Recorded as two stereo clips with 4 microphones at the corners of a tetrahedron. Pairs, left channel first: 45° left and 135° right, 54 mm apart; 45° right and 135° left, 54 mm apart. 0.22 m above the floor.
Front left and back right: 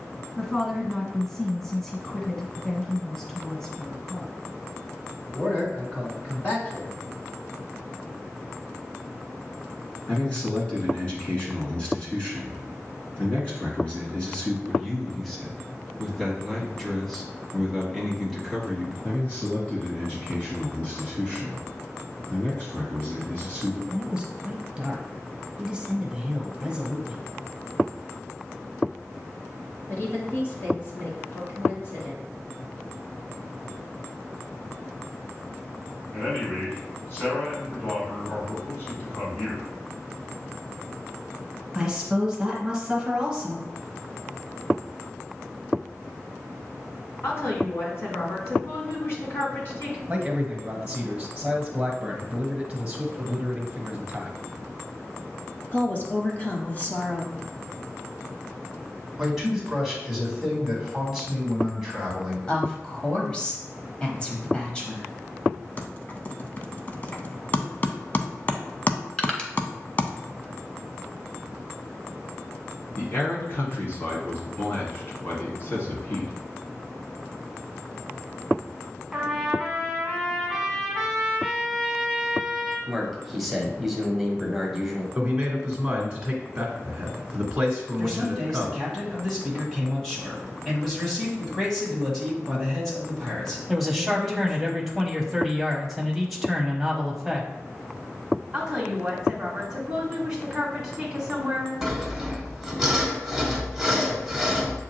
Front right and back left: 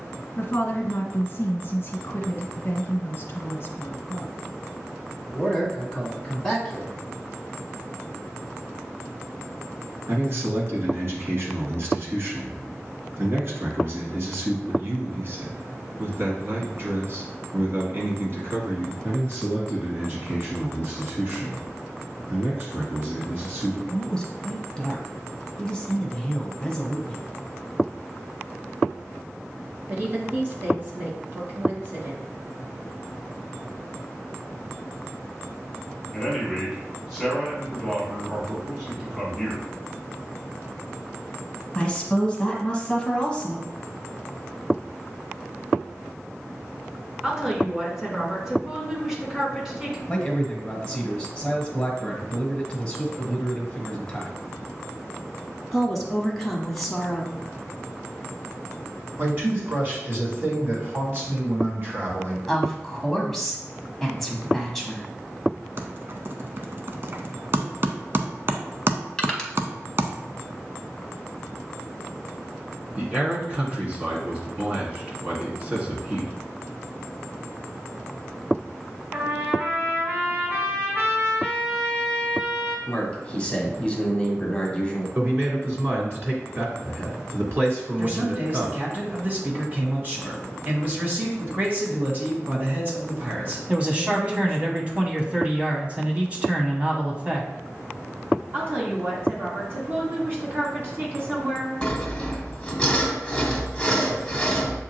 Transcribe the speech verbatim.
Her father had not been seen since he quitted the banking house towards Field Park. Warder, I call it, come back here. Having selected an educational institution, the next requisite is a suit for you, he said. With that night dress, without anything to cover you. Having selected an educational institution, the next requisite is a suit. And it was quite dark. We descended the hill resolutely. But even these things make for coincidence. At any rate, Sarah and her daughter are proposing to come here. I suppose that must suffer also. I'll tell you what, said Robert. Suppose we wish the carpet to take... Like everything about the Cedars, Silas Blackburn delivered it to the swift, deliberative fingers of time. Paul was overcome with sorrow. My toothbrush is a thing that haunts me when I'm traveling. Of course, answered the bachelor. The arid countryside was blanched by the excessive heat. Mark, he said, using the name Bernard usual. So he made up his mind to take back the head to the place from which it had come. For some days, the captain of the Speaker came up shore, and was received with great civility by the heads of the pirates. There was a sharp turn at every twenty or thirty yards, and at each turn a novel effect. I'll tell you what, said Robert. Suppose we wish the carpet to take us somewhere.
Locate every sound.
0.4 s a woman speaking: 25° right, 1.6 m
5.3 s a man speaking: 35° left, 2.0 m
10.1 s a man speaking: 105° left, 2.5 m
14.7 s a man speaking: 130° left, 1.5 m
19.0 s a man speaking: 95° left, 2.0 m
23.9 s a man speaking: 90° right, 1.0 m
29.9 s a woman speaking: 90° left, 2 m
36.1 s a man speaking: 65° left, 2 m
41.8 s a woman speaking: 85° right, 1.4 m
47.2 s a woman speaking: 55° left, 1.9 m
50.1 s a man speaking: 110° right, 1.1 m
55.7 s a woman speaking: 40° left, 1.1 m
59.2 s a man speaking: 145° left, 2 m
62.5 s a woman speaking: 25° left, 0.9 m
65.8 s typing on a keyboard: 100° left, 0.5 m
69.2 s crushing: straight ahead, 0.8 m
73.0 s a man speaking: 75° left, 1.8 m
79.1 s a trumpet: 135° left, 2 m
82.9 s a man speaking: 50° right, 1.0 m
85.2 s a man speaking: 150° left, 2 m
88.0 s a man speaking: 125° left, 1.5 m
93.7 s a man speaking: 140° left, 1.0 m
98.5 s a woman speaking: 150° left, 2 m
101.8 s sawing: 60° right, 0.9 m